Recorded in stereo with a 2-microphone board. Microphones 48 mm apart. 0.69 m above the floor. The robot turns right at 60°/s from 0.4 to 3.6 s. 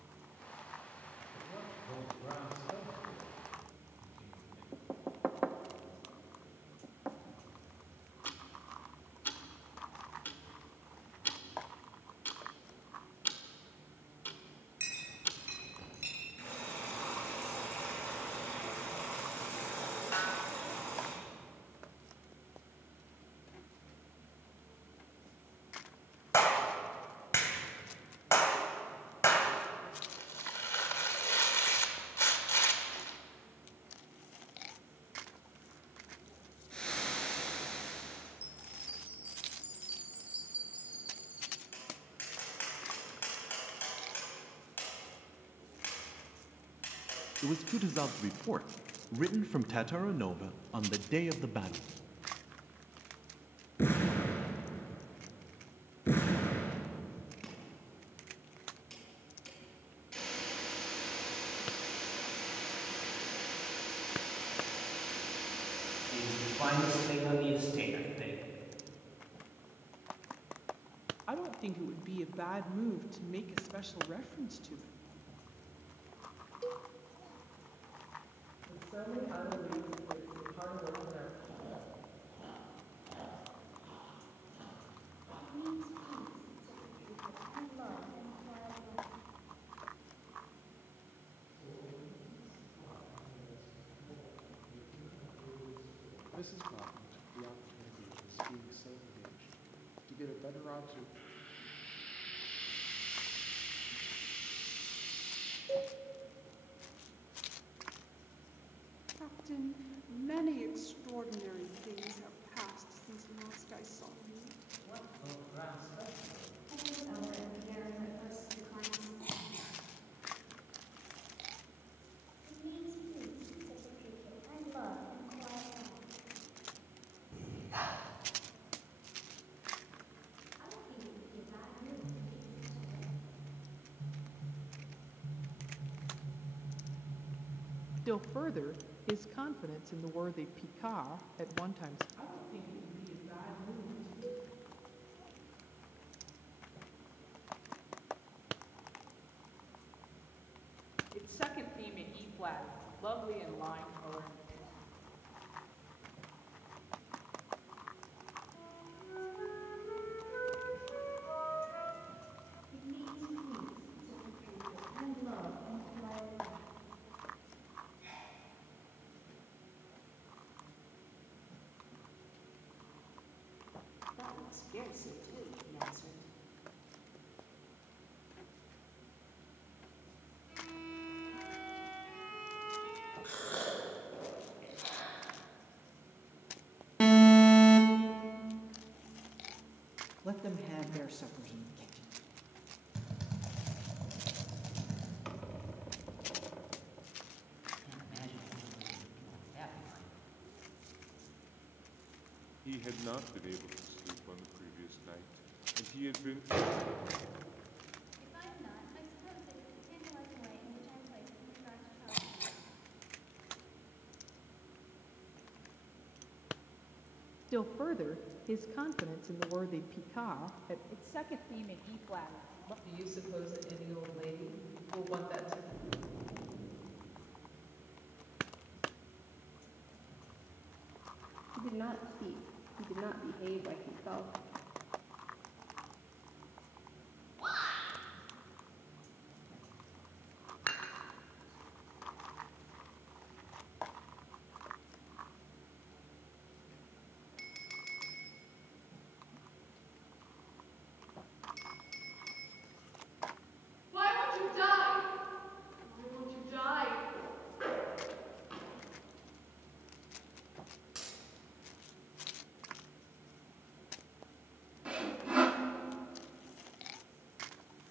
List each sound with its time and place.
1.3 s a man speaking: 25° left, 3 m; by 4.6 s 160° left, 3 m
4.7 s knocking: 25° right (ahead or behind), 0.8 m
8.2 s ticking: 50° left (ahead or behind), 1.1 m
14.8 s a clink: 65° right (ahead or behind), 6 m
16.4 s boiling: 60° left (ahead or behind), 9 m
20.1 s a snare drum: 60° left (ahead or behind), 1.5 m
26.3 s a clap: 85° left, 3 m
30.1 s tearing paper: 75° left (ahead or behind), 1.6 m
36.7 s frying: 20° left (ahead or behind), 3.5 m
38.2 s a chime: 35° right (ahead or behind), 1.6 m
41.7 s tapping: 50° left (ahead or behind), 5.5 m
47.4 s a man speaking: 15° right (ahead or behind), 0.5 m
53.8 s an explosion: 55° left (ahead or behind), 2.5 m
57.4 s chopping: 5° left (ahead or behind), 5.5 m
60.1 s a hiss: 15° left (ahead or behind), 5.5 m
66.1 s a man speaking: 30° right (ahead or behind), 5.5 m
71.3 s a woman speaking: centre (ahead or behind), 0.9 m
76.6 s a cowbell: 15° left (ahead or behind), 1.0 m
78.7 s a woman speaking: 35° right (ahead or behind), 3 m
81.4 s chewing: 50° right (ahead or behind), 8 m
85.4 s a woman speaking: 75° right (ahead or behind), 4 m
91.5 s a woman speaking: 70° left (ahead or behind), 5.5 m
96.3 s a man speaking: 35° left (ahead or behind), 1.5 m
101.2 s frying: 25° left (ahead or behind), 3 m
105.7 s a cowbell: 15° left (ahead or behind), 3.5 m
109.2 s a woman speaking: centre (ahead or behind), 1.3 m
114.7 s a man speaking: 80° left, 3.5 m
116.7 s a woman speaking: 80° right, 7 m
119.2 s scissors: 45° left (ahead or behind), 3.5 m
122.5 s a woman speaking: 75° right (ahead or behind), 3.5 m
127.3 s breathing: 50° right (ahead or behind), 1.0 m
130.6 s a woman speaking: 65° right (ahead or behind), 8.5 m
132.0 s a phone buzzing: 80° right, 3 m
138.1 s a woman speaking: 10° left (ahead or behind), 0.6 m
142.2 s a woman speaking: 55° right (ahead or behind), 9.5 m
144.2 s a cowbell: 15° right (ahead or behind), 3.5 m
151.1 s a woman speaking: 35° left (ahead or behind), 1.7 m
154.5 s a door slam: 10° left (ahead or behind), 2 m
158.5 s a flute: 65° left (ahead or behind), 1.7 m
162.7 s a woman speaking: 50° right (ahead or behind), 7.5 m
168.0 s a sneeze: 45° right (ahead or behind), 8.5 m
174.2 s a woman speaking: 55° left (ahead or behind), 2.5 m
180.5 s a violin: 10° right (ahead or behind), 8.5 m
183.2 s a gasp: 45° left (ahead or behind), 6 m
187.0 s an alarm: 25° left (ahead or behind), 1.9 m
190.2 s a man speaking: 5° left (ahead or behind), 1.1 m
192.9 s typing on a keyboard: 15° right (ahead or behind), 3 m
195.2 s a squeak: 10° left (ahead or behind), 0.9 m
197.7 s a man speaking: 15° left (ahead or behind), 4 m
202.7 s a man speaking: 55° right (ahead or behind), 0.8 m
206.5 s a gunshot: 60° right (ahead or behind), 4 m
208.2 s a woman speaking: 5° right (ahead or behind), 4 m
212.1 s scissors: 40° left (ahead or behind), 1.0 m
217.5 s a woman speaking: 20° left (ahead or behind), 0.7 m
220.9 s a woman speaking: 55° left (ahead or behind), 0.7 m
222.8 s a woman speaking: 25° right (ahead or behind), 3.5 m
225.7 s a splash: 20° right (ahead or behind), 7.5 m
231.6 s a woman speaking: 55° right (ahead or behind), 1.0 m
237.4 s a shout: 10° right (ahead or behind), 8 m
240.7 s dishes clattering: 40° left (ahead or behind), 1.5 m
247.4 s a clink: 10° left (ahead or behind), 2.0 m
253.9 s a shout: 70° right (ahead or behind), 7 m
257.1 s a zipper: 15° left (ahead or behind), 5.5 m
260.9 s a dropped coin: 15° right (ahead or behind), 3 m
264.9 s sawing: 25° right (ahead or behind), 1.4 m